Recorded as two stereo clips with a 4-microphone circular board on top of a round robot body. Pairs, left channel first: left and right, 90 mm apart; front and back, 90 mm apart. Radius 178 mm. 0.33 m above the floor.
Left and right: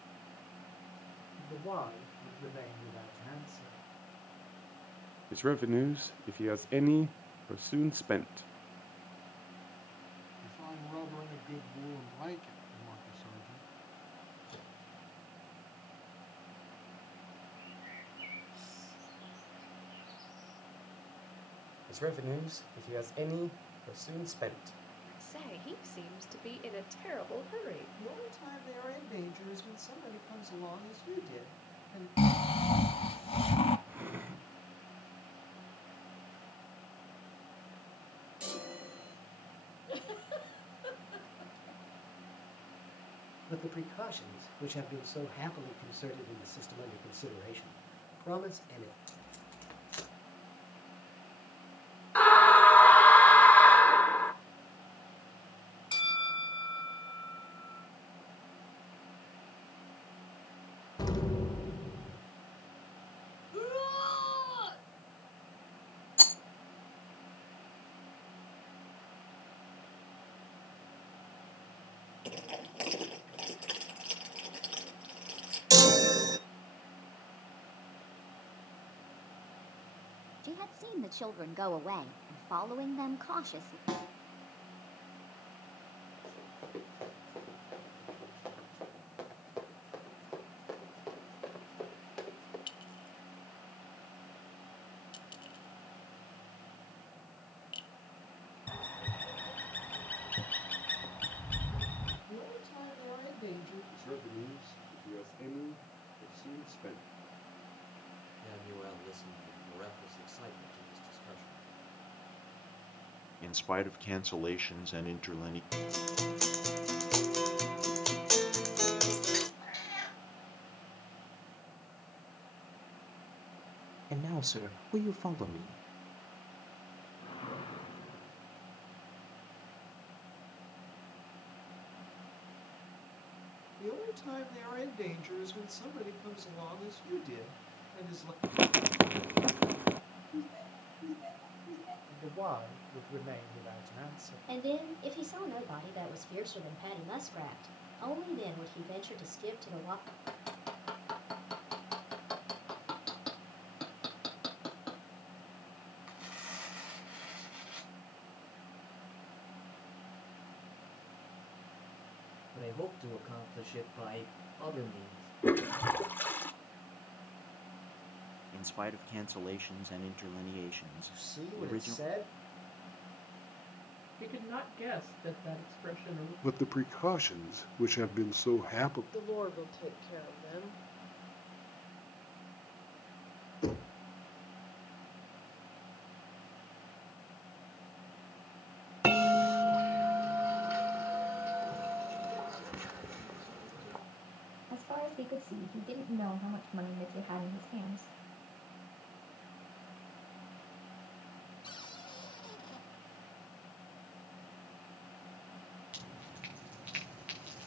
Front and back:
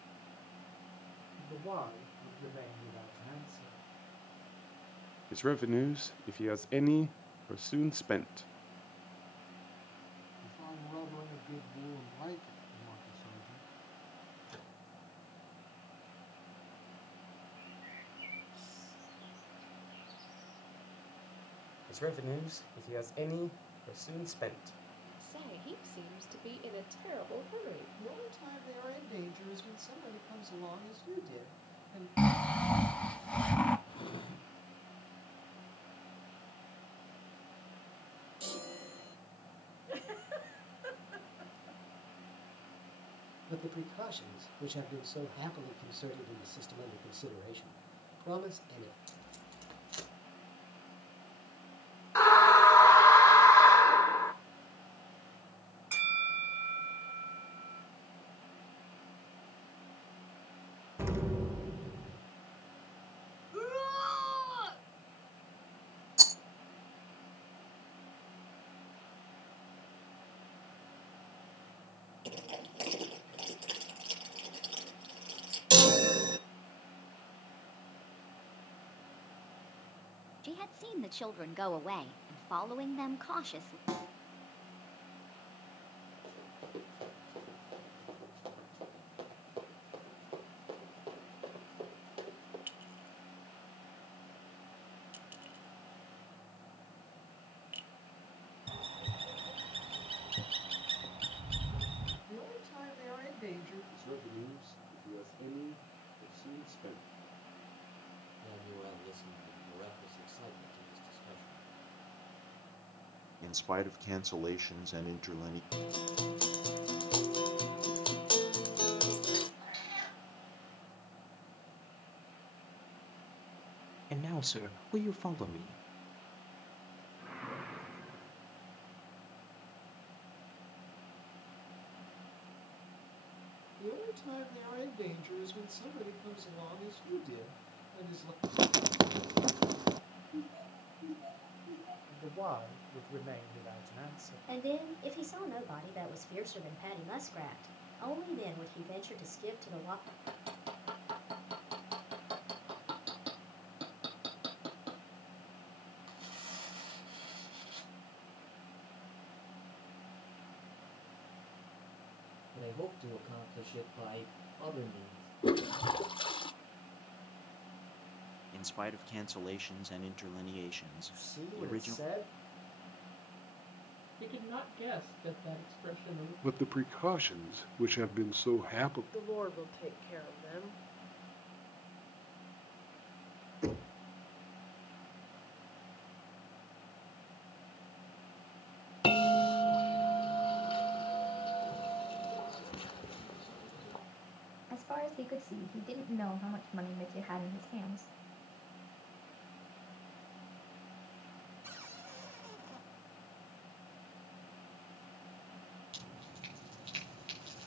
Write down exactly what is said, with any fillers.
The why would remain without an answer. His revenues, if he has any, are soon spent. You find rubber in a good woolen blanket, remarked the sergeant. His revenues, if he has any, are soon spent. Say, he seems to be in a terrible hurry. The only time they are in danger is when somebody comes along as you did. And but the precautions, which have been so happily concerted in the system under consideration, promise an She had seen the children go away, and following them cautiously. The only time they are in danger. His revenues, if he has any, are soon spent. Daniel listened in breathless excitement to this discussion. In spite of cancellations and interlinear. And now, sir, will you follow me? The only time they are in danger is when somebody comes along as you did. And is like, and the why would remain without an answer. And then, if he saw nobody that was fiercer than Paddy Muskrat, only then would he venture to skip to the walk. But I hope to accomplish it by other means. In spite of cancellations and interlineations, see the what original. It said? He could not guess that that expression. But the precautions, which have been so happy. The Lord will take care of them. As far as he could see, he didn't know how much money Mickey had in his hands.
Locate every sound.
1.4 s a man speaking: 145° left, 6.5 m; by 3.8 s 175° left, 6.5 m
5.3 s a man speaking: 60° right, 0.8 m
10.4 s a man speaking: 5° right, 1.8 m
14.5 s a microwave: 100° left, 4 m
17.6 s a bird: 135° right, 3 m
21.9 s a man speaking: 55° right, 2.5 m
25.1 s a woman speaking: 170° left, 2.5 m
28.0 s a man speaking: 145° left, 4 m
32.2 s snoring: 80° left, 0.6 m
33.9 s a drawer: 25° right, 1.7 m
38.4 s a chime: 170° right, 7 m
39.9 s a giggle: 115° left, 2.5 m
43.5 s a man speaking: 155° left, 3 m
49.1 s tape being pulled: 160° left, 4.5 m
52.1 s a scream: 35° left, 1.6 m
55.9 s a bell: 120° left, 4 m
61.0 s an explosion: 120° left, 1.6 m
63.5 s a shout: 100° left, 5 m
66.2 s a rattle: 145° left, 0.9 m
72.2 s crushing: 165° right, 9 m
75.7 s a chime: 140° right, 0.7 m
80.4 s a woman speaking: 85° right, 1.1 m
83.9 s a snare drum: 125° right, 4.5 m
86.2 s running footsteps: 150° right, 7 m; by 92.6 s 175° left, 10.5 m
92.7 s a clink: 115° left, 1.2 m
98.7 s a bird: 165° left, 0.8 m
102.3 s a man speaking: 95° left, 3.5 m
103.9 s a man speaking: 170° left, 8 m
108.4 s a man speaking: 175° right, 5 m
113.4 s a man speaking: 160° left, 1.4 m
115.7 s a guitar: 5° left, 1.2 m
119.6 s a cat meowing: 145° left, 5.5 m
124.1 s a man speaking: 90° right, 1.6 m
127.2 s a whoosh: 95° left, 4 m
133.8 s a man speaking: straight behind, 5 m
138.4 s writing: 155° right, 0.6 m
140.3 s laughter: 175° left, 4 m
142.1 s a man speaking: 130° right, 3 m
144.5 s a woman speaking: 125° right, 3 m
150.1 s hammering: 175° left, 5.5 m
156.1 s tearing paper: 165° right, 5.5 m
162.6 s a man speaking: 170° right, 7 m
165.4 s a toilet flushing: 20° left, 1.0 m
168.5 s a man speaking: 95° right, 1.0 m
171.0 s a man speaking: 120° right, 4.5 m
174.2 s a woman speaking: 150° right, 6.5 m
176.4 s a man speaking: 125° left, 1.1 m
179.1 s a woman speaking: 70° left, 1.6 m
183.6 s knocking: 130° left, 5 m
189.0 s a bell: 25° right, 1.2 m
194.7 s a woman speaking: 95° right, 3 m
201.6 s a cupboard door: 115° left, 3.5 m
205.9 s dripping: 165° right, 8 m